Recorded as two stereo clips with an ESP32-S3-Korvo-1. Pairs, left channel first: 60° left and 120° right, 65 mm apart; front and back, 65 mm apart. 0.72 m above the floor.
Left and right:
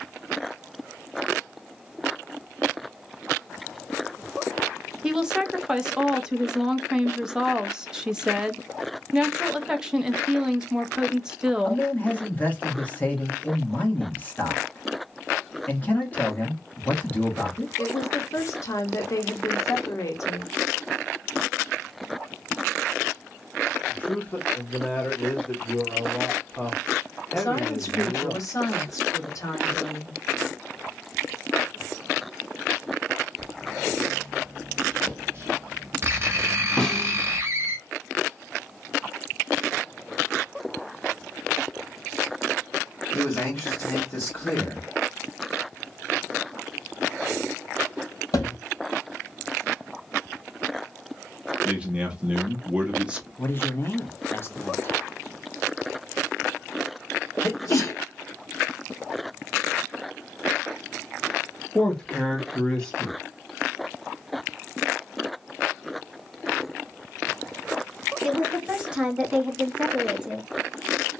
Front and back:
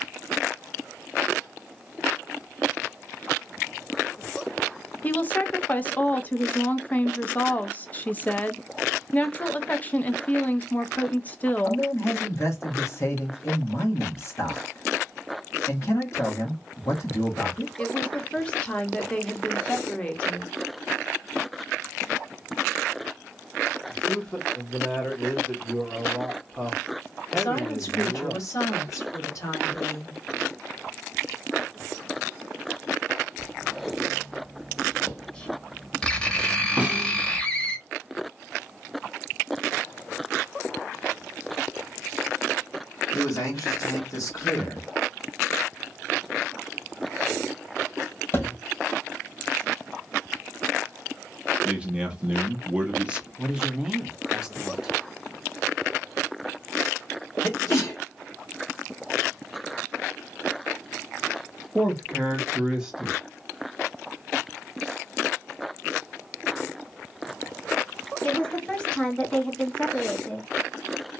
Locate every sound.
5.0 s a woman speaking: 45° right, 0.5 m
11.6 s a man speaking: 5° left, 1.1 m
17.8 s a woman speaking: 65° left, 0.7 m
23.9 s a man speaking: 60° left, 0.9 m
27.4 s a woman speaking: 35° left, 1.6 m
33.4 s writing: 75° right, 0.8 m
36.8 s a snare drum: 135° left, 0.7 m
43.1 s a man speaking: straight ahead, 1.6 m
48.3 s a thud: 45° left, 1.6 m
51.6 s a man speaking: 150° right, 0.7 m
53.4 s a man speaking: 105° left, 0.9 m
57.4 s a sneeze: 40° left, 1.4 m
61.8 s a man speaking: 120° left, 0.7 m
68.2 s a woman speaking: 60° right, 0.9 m